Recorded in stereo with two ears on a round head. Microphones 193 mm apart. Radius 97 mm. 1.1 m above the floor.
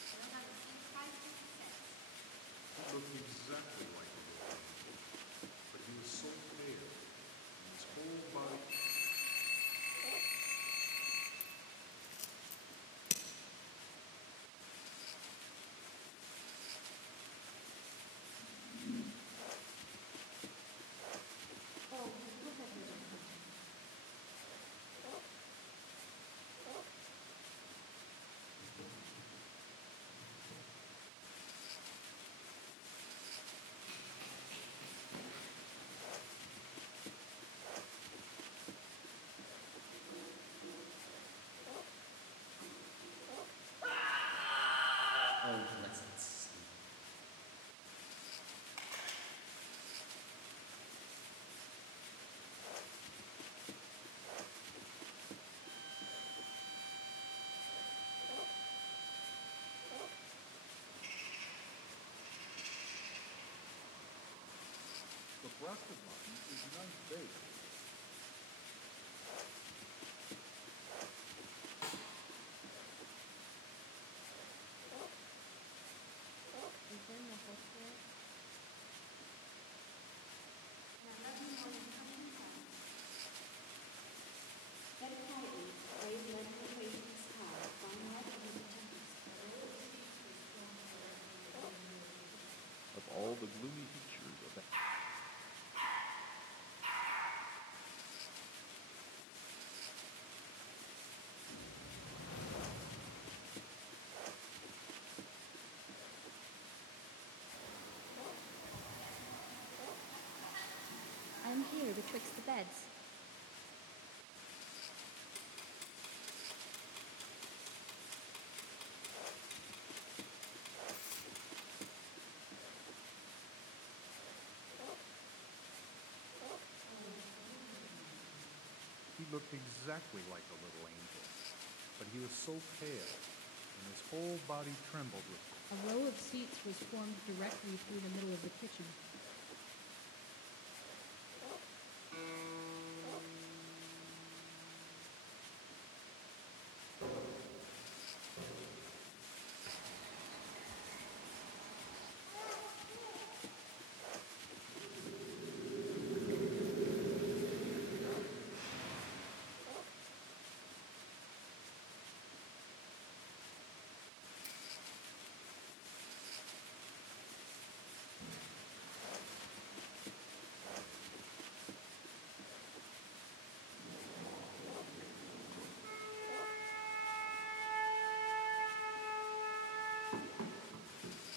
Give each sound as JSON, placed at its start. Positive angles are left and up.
{"t": 0.1, "sound": "a woman speaking", "side_deg": -60, "distance_m": 2.5}
{"t": 2.8, "sound": "a man speaking", "side_deg": 85, "distance_m": 2.5}
{"t": 8.7, "sound": "a phone ringing", "side_deg": 40, "distance_m": 1.3}
{"t": 11.4, "sound": "scissors", "side_deg": 35, "distance_m": 1.3}
{"t": 18.4, "sound": "a whoosh", "side_deg": 40, "distance_m": 0.6}
{"t": 21.9, "sound": "a woman speaking", "side_deg": -20, "distance_m": 3.0}
{"t": 28.6, "sound": "a drawer", "side_deg": 30, "distance_m": 3.0}
{"t": 33.8, "sound": "running footsteps", "side_deg": -75, "distance_m": 6.0}
{"t": 39.9, "sound": "knocking", "side_deg": -70, "distance_m": 4.5}
{"t": 43.8, "sound": "a scream", "side_deg": -5, "distance_m": 6.0}
{"t": 45.4, "sound": "a man speaking", "side_deg": -40, "distance_m": 2.5}
{"t": 48.8, "sound": "a camera shutter", "side_deg": -15, "distance_m": 4.0}
{"t": 55.6, "sound": "a violin", "side_deg": -50, "distance_m": 1.1}
{"t": 60.9, "sound": "a bird", "side_deg": -30, "distance_m": 3.0}
{"t": 65.4, "sound": "a man speaking", "side_deg": 10, "distance_m": 1.6}
{"t": 71.8, "sound": "a snare drum", "side_deg": 15, "distance_m": 2.5}
{"t": 76.9, "sound": "a woman speaking", "side_deg": 10, "distance_m": 1.0}
{"t": 81.0, "sound": "a woman speaking", "side_deg": 75, "distance_m": 3.5}
{"t": 85.0, "sound": "a woman speaking", "side_deg": 20, "distance_m": 3.0}
{"t": 89.2, "sound": "a woman speaking", "side_deg": -40, "distance_m": 5.5}
{"t": 92.9, "sound": "a man speaking", "side_deg": 10, "distance_m": 0.7}
{"t": 94.7, "sound": "a dog barking", "side_deg": -30, "distance_m": 6.0}
{"t": 101.5, "sound": "a whoosh", "side_deg": 70, "distance_m": 2.0}
{"t": 107.5, "sound": "frying", "side_deg": -80, "distance_m": 3.5}
{"t": 111.4, "sound": "a woman speaking", "side_deg": -45, "distance_m": 0.6}
{"t": 115.3, "sound": "ticking", "side_deg": -5, "distance_m": 4.0}
{"t": 120.9, "sound": "tearing paper", "side_deg": 75, "distance_m": 1.1}
{"t": 126.9, "sound": "a woman speaking", "side_deg": -75, "distance_m": 6.0}
{"t": 129.2, "sound": "a man speaking", "side_deg": -10, "distance_m": 0.6}
{"t": 135.7, "sound": "a woman speaking", "side_deg": 45, "distance_m": 0.5}
{"t": 142.1, "sound": "a guitar", "side_deg": -50, "distance_m": 4.5}
{"t": 147.0, "sound": "tapping", "side_deg": -60, "distance_m": 5.5}
{"t": 149.7, "sound": "a bird", "side_deg": -40, "distance_m": 0.6}
{"t": 152.2, "sound": "a child speaking", "side_deg": 45, "distance_m": 4.0}
{"t": 154.7, "sound": "boiling", "side_deg": -70, "distance_m": 6.5}
{"t": 158.3, "sound": "a whoosh", "side_deg": -40, "distance_m": 7.5}
{"t": 164.4, "sound": "a finger snap", "side_deg": -20, "distance_m": 2.5}
{"t": 168.2, "sound": "crushing", "side_deg": -50, "distance_m": 1.8}
{"t": 173.7, "sound": "boiling", "side_deg": -45, "distance_m": 4.0}
{"t": 175.8, "sound": "a flute", "side_deg": -50, "distance_m": 9.0}
{"t": 180.1, "sound": "running footsteps", "side_deg": -60, "distance_m": 3.0}